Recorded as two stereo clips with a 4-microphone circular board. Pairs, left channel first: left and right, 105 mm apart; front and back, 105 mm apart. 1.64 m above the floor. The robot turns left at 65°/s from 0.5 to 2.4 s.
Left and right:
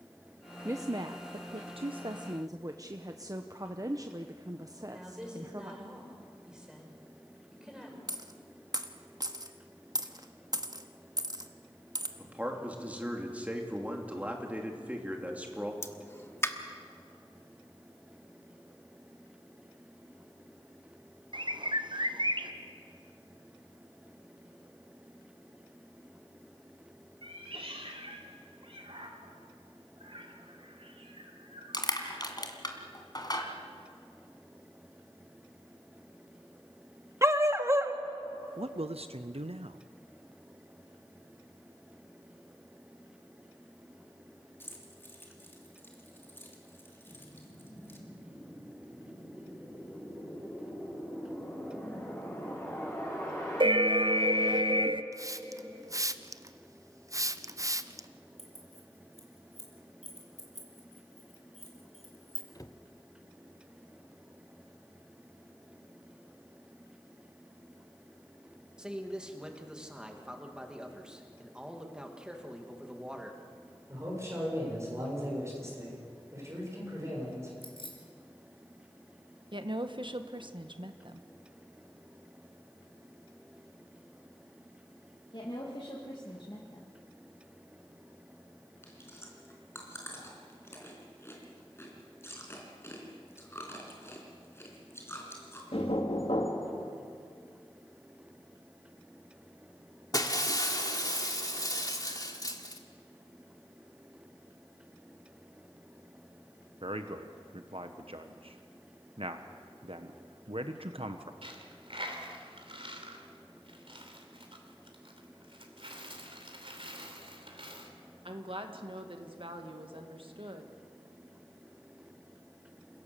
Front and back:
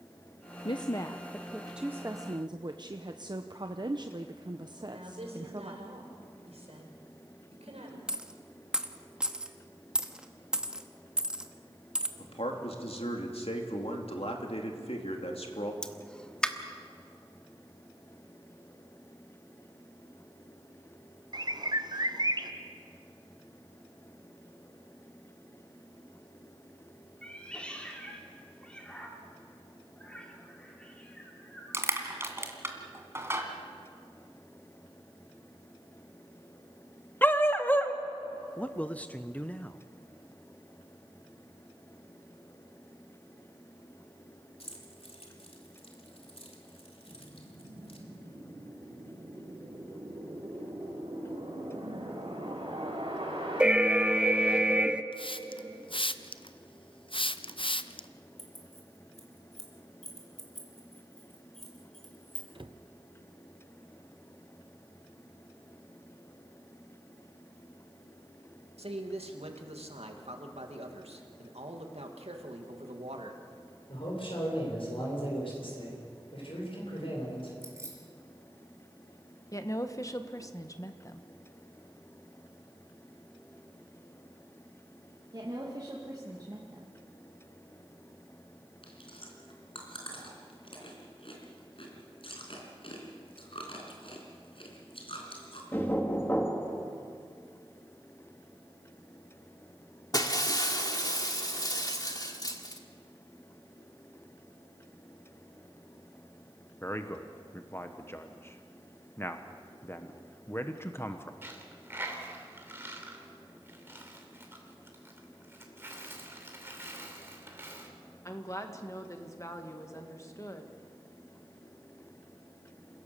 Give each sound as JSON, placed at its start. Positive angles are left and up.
{"t": 0.7, "sound": "a woman speaking", "azimuth_deg": -25, "distance_m": 0.8}
{"t": 4.9, "sound": "a woman speaking", "azimuth_deg": -175, "distance_m": 6.0}
{"t": 8.1, "sound": "a dropped coin", "azimuth_deg": -100, "distance_m": 1.2}
{"t": 12.2, "sound": "a man speaking", "azimuth_deg": -15, "distance_m": 2.5}
{"t": 15.8, "sound": "a pop", "azimuth_deg": 70, "distance_m": 1.2}
{"t": 21.3, "sound": "a bird", "azimuth_deg": -130, "distance_m": 1.0}
{"t": 27.2, "sound": "a cat meowing", "azimuth_deg": -75, "distance_m": 2.0}
{"t": 31.7, "sound": "crushing", "azimuth_deg": 125, "distance_m": 2.5}
{"t": 37.2, "sound": "a dog barking", "azimuth_deg": -55, "distance_m": 1.2}
{"t": 38.6, "sound": "a man speaking", "azimuth_deg": -75, "distance_m": 0.7}
{"t": 44.6, "sound": "keys jangling", "azimuth_deg": 20, "distance_m": 3.0}
{"t": 47.1, "sound": "a whoosh", "azimuth_deg": 155, "distance_m": 6.5}
{"t": 53.6, "sound": "an alarm", "azimuth_deg": -100, "distance_m": 0.7}
{"t": 55.1, "sound": "a hiss", "azimuth_deg": -30, "distance_m": 0.6}
{"t": 58.4, "sound": "keys jangling", "azimuth_deg": 90, "distance_m": 4.0}
{"t": 62.5, "sound": "a cupboard door", "azimuth_deg": 145, "distance_m": 0.7}
{"t": 68.8, "sound": "a man speaking", "azimuth_deg": -170, "distance_m": 2.5}
{"t": 73.9, "sound": "a man speaking", "azimuth_deg": -30, "distance_m": 7.5}
{"t": 77.6, "sound": "keys jangling", "azimuth_deg": 120, "distance_m": 3.5}
{"t": 79.5, "sound": "a woman speaking", "azimuth_deg": -55, "distance_m": 1.2}
{"t": 85.3, "sound": "a woman speaking", "azimuth_deg": 130, "distance_m": 2.5}
{"t": 88.8, "sound": "chewing", "azimuth_deg": 25, "distance_m": 4.0}
{"t": 95.7, "sound": "knocking", "azimuth_deg": 70, "distance_m": 2.0}
{"t": 100.1, "sound": "breaking glass", "azimuth_deg": 45, "distance_m": 1.8}
{"t": 106.8, "sound": "a man speaking", "azimuth_deg": -65, "distance_m": 1.1}
{"t": 111.4, "sound": "a dropped coin", "azimuth_deg": -110, "distance_m": 2.5}
{"t": 118.2, "sound": "a woman speaking", "azimuth_deg": -60, "distance_m": 1.9}